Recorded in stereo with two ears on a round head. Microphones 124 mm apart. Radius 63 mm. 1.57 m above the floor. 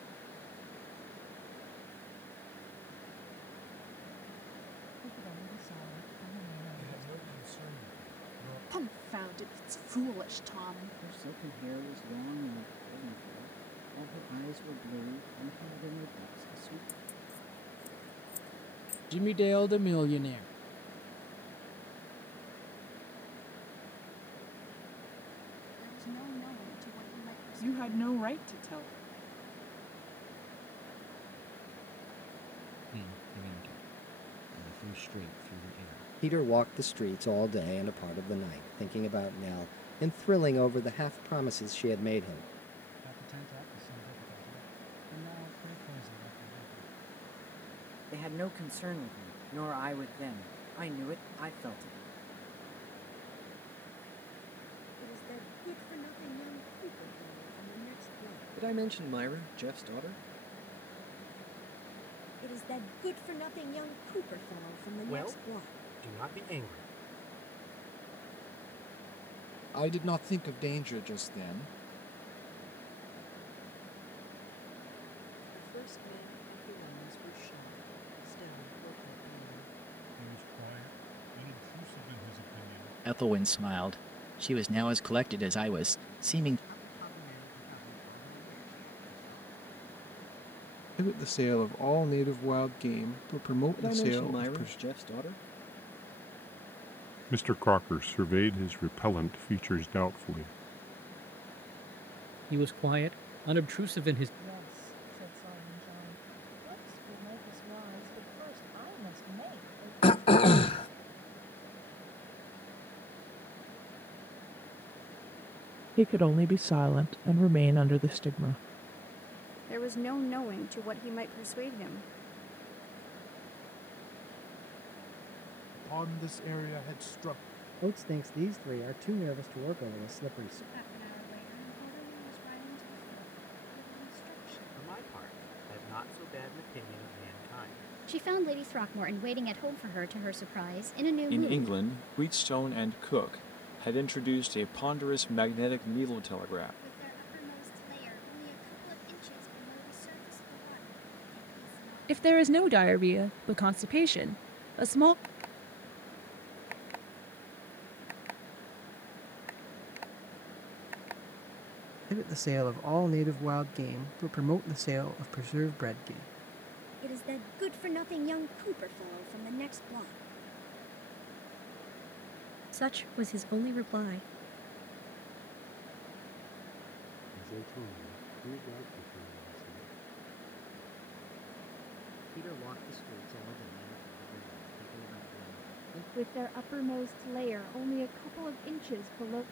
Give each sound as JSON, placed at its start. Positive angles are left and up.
{"t": 5.0, "sound": "a woman speaking", "side_deg": 20}
{"t": 6.8, "sound": "a man speaking", "side_deg": -45}
{"t": 8.7, "sound": "a woman speaking", "side_deg": -25}
{"t": 11.0, "sound": "a man speaking", "side_deg": -80}
{"t": 16.9, "sound": "keys jangling", "side_deg": 40}
{"t": 19.1, "sound": "a woman speaking", "side_deg": 35}
{"t": 25.8, "sound": "a woman speaking", "side_deg": 25}
{"t": 27.6, "sound": "a woman speaking", "side_deg": 10}
{"t": 32.9, "sound": "a man speaking", "side_deg": -45}
{"t": 36.2, "sound": "a man speaking", "side_deg": 50}
{"t": 43.0, "sound": "a man speaking", "side_deg": -30}
{"t": 48.1, "sound": "a man speaking", "side_deg": -15}
{"t": 55.0, "sound": "a woman speaking", "side_deg": 45}
{"t": 58.6, "sound": "a man speaking", "side_deg": -80}
{"t": 62.4, "sound": "a woman speaking", "side_deg": 45}
{"t": 65.1, "sound": "a man speaking", "side_deg": -15}
{"t": 69.7, "sound": "a man speaking", "side_deg": 40}
{"t": 75.5, "sound": "a woman speaking", "side_deg": 65}
{"t": 80.2, "sound": "a man speaking", "side_deg": -75}
{"t": 83.0, "sound": "a man speaking", "side_deg": -10}
{"t": 86.7, "sound": "a man speaking", "side_deg": 85}
{"t": 91.0, "sound": "a man speaking", "side_deg": 40}
{"t": 93.8, "sound": "a man speaking", "side_deg": 45}
{"t": 97.3, "sound": "a man speaking", "side_deg": 15}
{"t": 102.5, "sound": "a man speaking", "side_deg": -75}
{"t": 104.4, "sound": "a woman speaking", "side_deg": -35}
{"t": 110.0, "sound": "throat clearing", "side_deg": 40}
{"t": 116.0, "sound": "a woman speaking", "side_deg": -10}
{"t": 119.7, "sound": "a woman speaking", "side_deg": 15}
{"t": 125.7, "sound": "a man speaking", "side_deg": 30}
{"t": 127.8, "sound": "a man speaking", "side_deg": -55}
{"t": 130.7, "sound": "a woman speaking", "side_deg": 65}
{"t": 134.8, "sound": "a man speaking", "side_deg": 15}
{"t": 138.1, "sound": "a woman speaking", "side_deg": -65}
{"t": 141.3, "sound": "a man speaking", "side_deg": 35}
{"t": 146.8, "sound": "a woman speaking", "side_deg": 75}
{"t": 152.1, "sound": "a woman speaking", "side_deg": -75}
{"t": 155.2, "sound": "an alarm clock", "side_deg": -15}
{"t": 162.1, "sound": "a man speaking", "side_deg": -25}
{"t": 167.0, "sound": "a woman speaking", "side_deg": -60}
{"t": 172.7, "sound": "a woman speaking", "side_deg": -75}
{"t": 177.3, "sound": "a man speaking", "side_deg": 30}
{"t": 182.3, "sound": "a man speaking", "side_deg": 10}
{"t": 186.2, "sound": "a woman speaking", "side_deg": -15}